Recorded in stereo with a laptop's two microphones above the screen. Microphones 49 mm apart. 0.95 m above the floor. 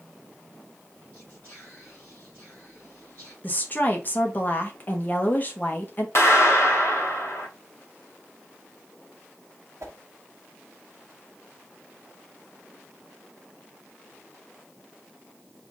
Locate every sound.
1.1 s whispering: 35° left (ahead or behind), 4 m
3.4 s a woman speaking: 40° left (ahead or behind), 0.9 m
6.2 s a clap: 60° left (ahead or behind), 2 m
9.8 s a whoosh: 65° right (ahead or behind), 1.3 m